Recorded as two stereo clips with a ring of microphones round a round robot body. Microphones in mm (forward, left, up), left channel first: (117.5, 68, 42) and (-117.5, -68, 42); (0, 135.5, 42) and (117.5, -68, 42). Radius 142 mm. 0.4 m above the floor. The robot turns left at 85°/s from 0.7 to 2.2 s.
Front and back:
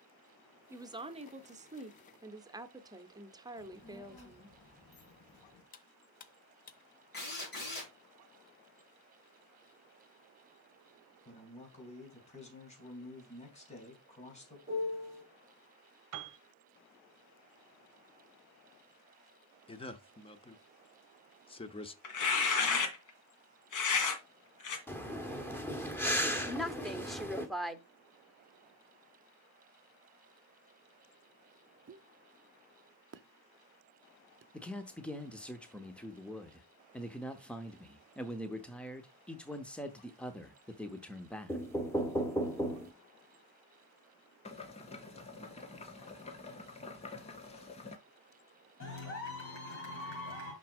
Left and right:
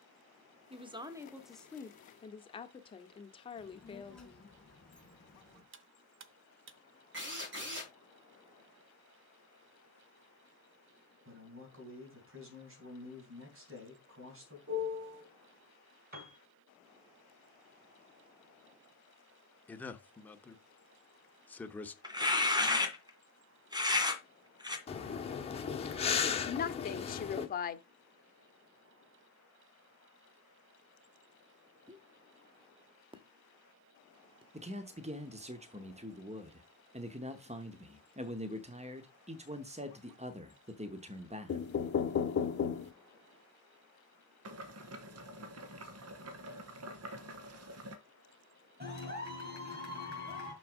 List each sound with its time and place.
0.7 s a woman speaking: 80° right, 0.8 m; by 4.5 s 155° left, 0.8 m
3.6 s a child speaking: 35° left, 2.5 m
5.7 s cutlery clinking: 30° right, 0.7 m
7.1 s a drill: 25° right, 5 m
11.2 s a man speaking: 35° right, 3.5 m
14.7 s a piano: 85° right, 3 m
16.1 s a piano: 120° right, 1.2 m
19.7 s a man speaking: 50° left, 0.8 m
22.0 s tearing paper: 15° left, 2.0 m
24.9 s breathing: 100° left, 1.3 m
26.5 s a woman speaking: 120° left, 0.9 m
31.9 s a pop: 120° right, 0.7 m
34.5 s a man speaking: 50° right, 0.8 m
41.5 s knocking: 105° left, 1.0 m
44.5 s boiling: 40° right, 1.0 m
48.8 s a clap: 15° right, 5 m